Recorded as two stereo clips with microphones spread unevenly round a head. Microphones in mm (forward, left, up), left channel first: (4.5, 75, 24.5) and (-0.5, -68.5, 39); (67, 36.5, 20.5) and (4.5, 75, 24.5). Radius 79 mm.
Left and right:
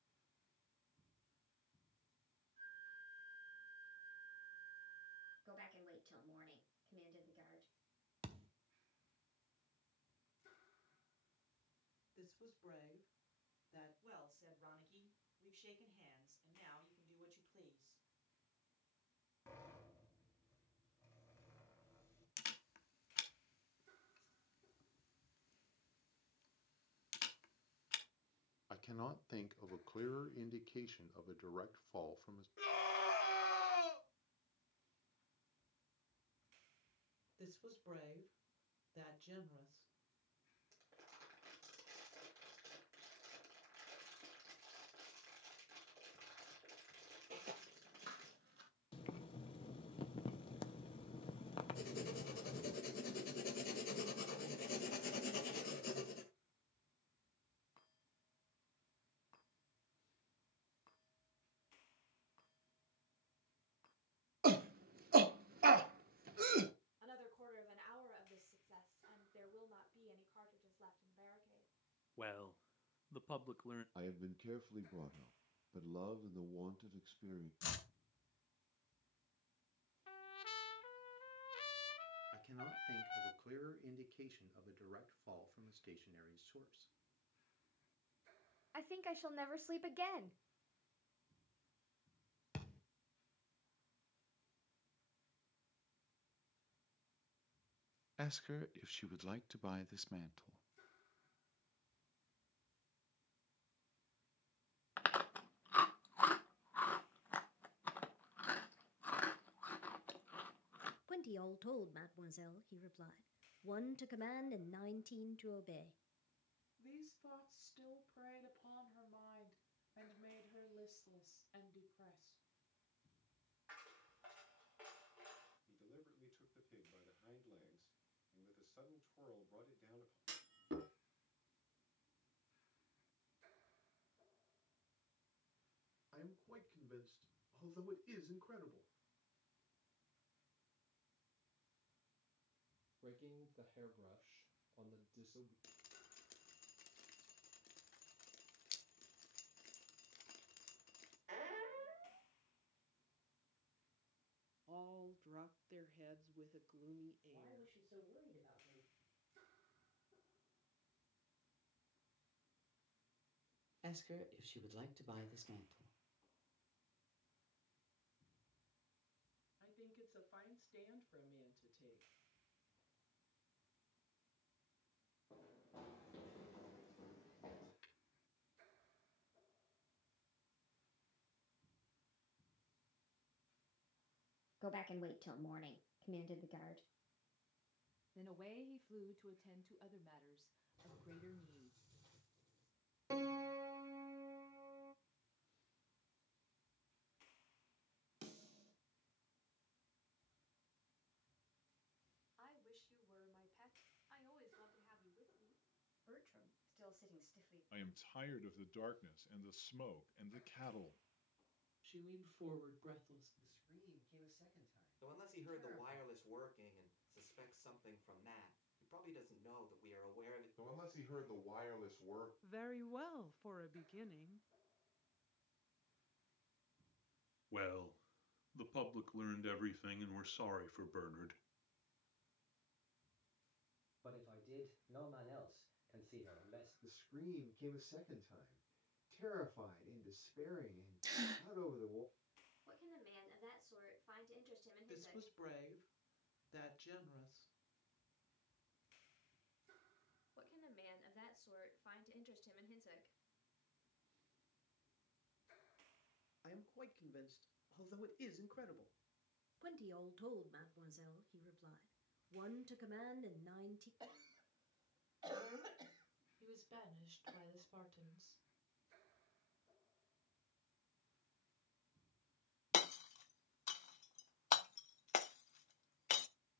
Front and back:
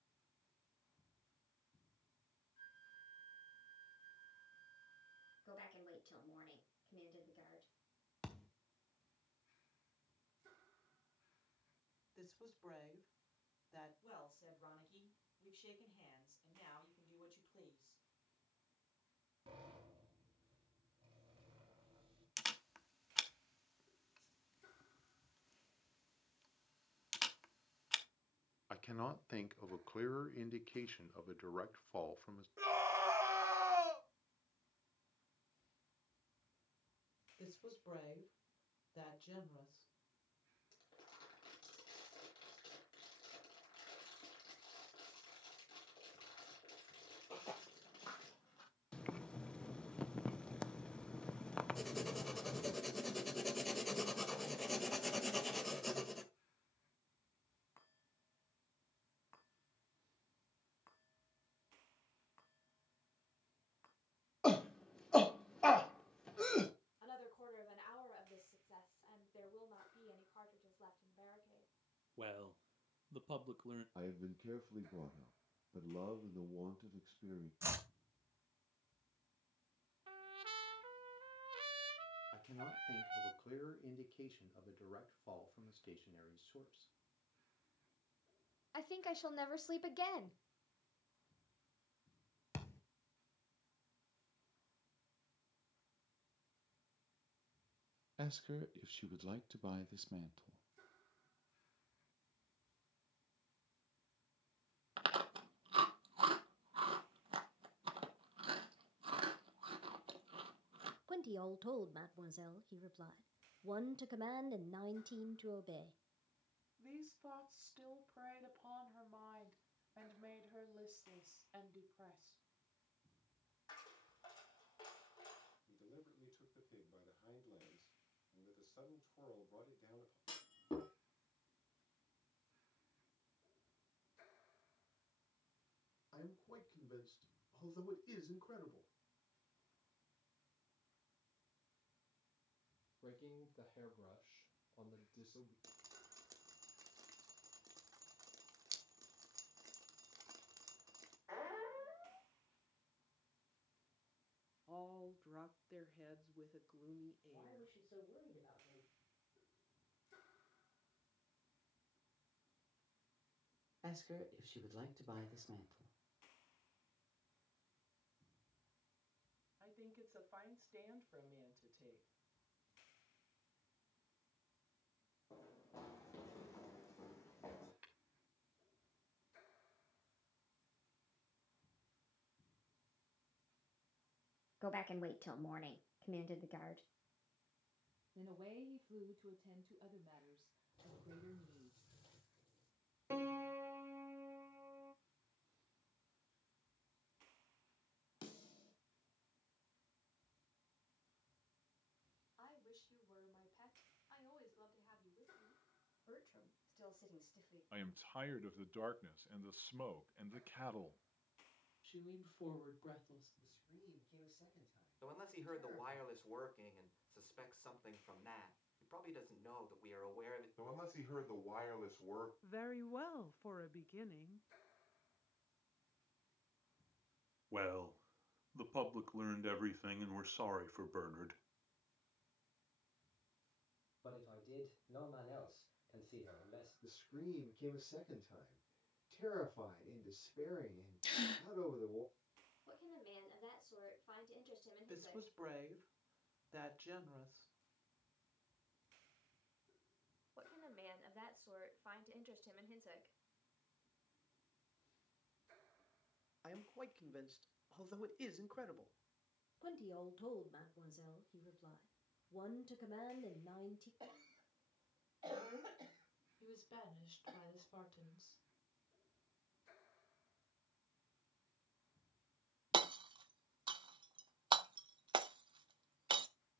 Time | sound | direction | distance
2.6 | a flute | 40° right | 7.5 m
5.5 | a woman speaking | 30° right | 7.5 m
8.2 | a thud | 115° right | 0.8 m
12.2 | a woman speaking | 55° left | 4 m
14.0 | a man speaking | 45° right | 5 m
19.5 | a sliding door | 165° left | 2 m
22.4 | a camera shutter | 60° left | 1.2 m
28.7 | a man speaking | 35° left | 1.0 m
32.6 | a scream | 95° left | 3 m
37.4 | a woman speaking | 40° right | 4 m
40.7 | crumpling | 20° right | 8.5 m
47.3 | footsteps | 95° right | 1.6 m
48.9 | boiling | 40° left | 0.5 m
51.8 | writing | 55° left | 1.8 m
57.8 | a chime | 25° left | 2.5 m
64.4 | a shout | 115° right | 1.2 m
67.0 | a woman speaking | 40° right | 5 m
72.2 | a man speaking | 170° left | 0.6 m
74.0 | a man speaking | 155° right | 0.8 m
77.6 | chopping | 90° left | 1.3 m
80.1 | a trumpet | 150° left | 0.5 m
82.3 | a man speaking | 65° right | 1.6 m
88.7 | a woman speaking | 15° right | 1.1 m
92.5 | a thud | straight ahead | 1.3 m
98.2 | a man speaking | straight behind | 0.6 m
105.0 | chewing | 165° left | 0.7 m
111.1 | a woman speaking | 120° left | 0.8 m
116.8 | a woman speaking | 85° left | 3.5 m
123.7 | a dropped coin | 10° right | 6.5 m
125.7 | a man speaking | straight ahead | 5.5 m
130.3 | a clunk | 90° right | 2 m
136.1 | a man speaking | 10° right | 6 m
143.0 | a man speaking | 40° right | 2.0 m
145.6 | dripping | 120° left | 1.1 m
151.3 | a squeak | 135° right | 0.8 m
154.7 | a woman speaking | 125° right | 0.9 m
157.3 | a woman speaking | 50° right | 4 m
163.8 | a man speaking | 145° right | 2 m
169.6 | a woman speaking | 90° left | 4.5 m
175.3 | running footsteps | 10° left | 4 m
177.8 | tapping | 80° left | 2.5 m
184.6 | a woman speaking | 30° left | 1.1 m
188.2 | a woman speaking | straight behind | 1.4 m
190.7 | an explosion | 25° right | 9 m
193.1 | a piano | 160° right | 0.6 m
198.2 | a snare drum | 45° right | 3.5 m
202.4 | a woman speaking | straight ahead | 4.5 m
206.1 | a woman speaking | 5° right | 5.5 m
207.7 | a man speaking | 80° left | 0.9 m
211.8 | a woman speaking | 40° right | 2.5 m
213.4 | a man speaking | 45° right | 9 m
215.0 | a man speaking | 40° left | 3.5 m
220.6 | a man speaking | 25° left | 3.5 m
222.4 | a woman speaking | 10° left | 0.5 m
227.5 | a man speaking | 90° left | 1.5 m
234.0 | a man speaking | 10° right | 3 m
236.8 | a man speaking | 20° right | 6.5 m
241.0 | a gasp | 25° right | 1.0 m
242.7 | a woman speaking | 20° right | 9 m
244.9 | a woman speaking | 85° left | 2.5 m
250.4 | a woman speaking | 85° left | 2.5 m
256.4 | a man speaking | 70° left | 2 m
259.6 | a woman speaking | 75° right | 2 m
264.0 | a cough | 155° right | 1.9 m
266.4 | a woman speaking | 40° right | 4 m
272.7 | hammering | 135° left | 0.5 m